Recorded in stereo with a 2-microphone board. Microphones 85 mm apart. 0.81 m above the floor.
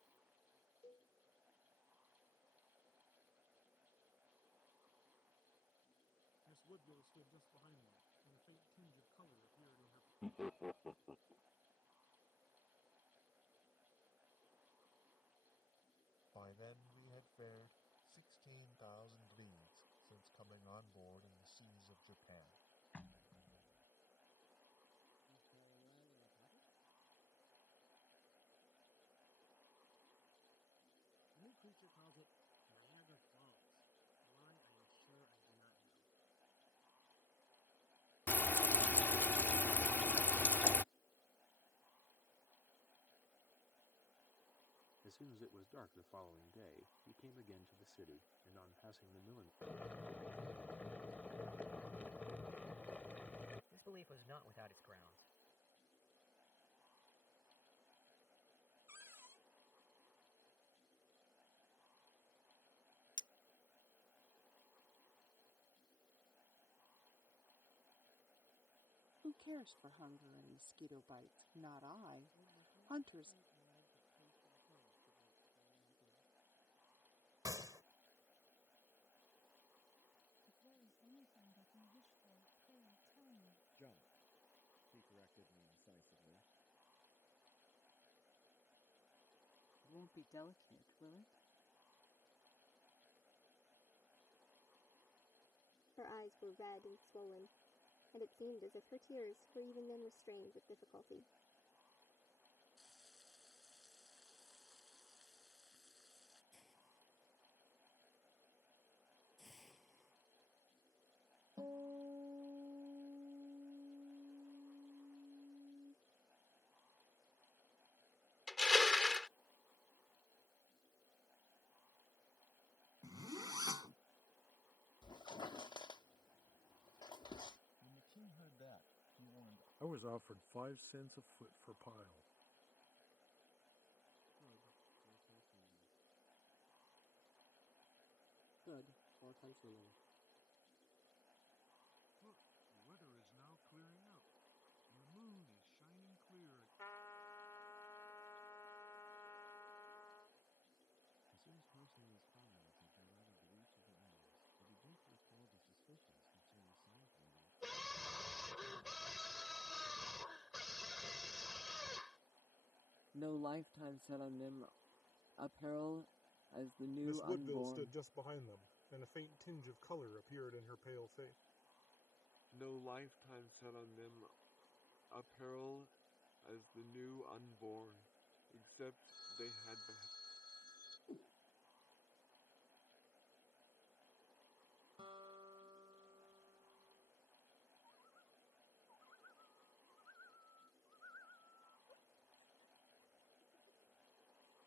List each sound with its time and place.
0.8 s a cowbell: 65° left (ahead or behind)
6.5 s a man speaking: 60° left (ahead or behind)
10.2 s laughter: centre (ahead or behind)
16.3 s a man speaking: 65° left (ahead or behind)
22.9 s knocking: 15° left (ahead or behind)
25.3 s a man speaking: 75° left (ahead or behind)
31.4 s a man speaking: 60° left (ahead or behind)
38.3 s frying: 20° left (ahead or behind)
45.0 s a man speaking: centre (ahead or behind)
49.6 s boiling: 15° left (ahead or behind)
53.7 s a man speaking: 20° right (ahead or behind)
58.9 s a cupboard door: 30° right (ahead or behind)
63.2 s a clink: 65° right (ahead or behind)
69.2 s a woman speaking: 70° right (ahead or behind)
72.3 s a woman speaking: 75° left (ahead or behind)
77.5 s a gunshot: 45° right (ahead or behind)
80.5 s a woman speaking: centre (ahead or behind)
83.8 s a man speaking: 25° left (ahead or behind)
89.8 s a woman speaking: 45° left (ahead or behind)
96.0 s a woman speaking: 45° left (ahead or behind)
102.8 s frying: centre (ahead or behind)
106.5 s a hiss: 5° right (ahead or behind)
111.6 s a guitar: 45° right (ahead or behind)
118.5 s crushing: 10° left (ahead or behind)
123.0 s a zipper: 50° right (ahead or behind)
125.0 s a squeak: 60° left (ahead or behind)
127.8 s a man speaking: 70° left (ahead or behind)
129.8 s a man speaking: 25° right (ahead or behind)
134.4 s a man speaking: 30° left (ahead or behind)
138.6 s a man speaking: 75° left (ahead or behind)
142.2 s a man speaking: 10° right (ahead or behind)
146.8 s a trumpet: 35° left (ahead or behind)
151.3 s a man speaking: 80° left
157.6 s a scream: 5° left (ahead or behind)
163.1 s a man speaking: 70° right (ahead or behind)
167.0 s a man speaking: 45° left (ahead or behind)
172.5 s a man speaking: 20° left (ahead or behind)
179.1 s a phone ringing: 65° left (ahead or behind)
181.1 s a whoosh: 90° left
185.0 s a guitar: 85° right
187.8 s a bird: 35° left (ahead or behind)
191.9 s a giggle: 70° left (ahead or behind)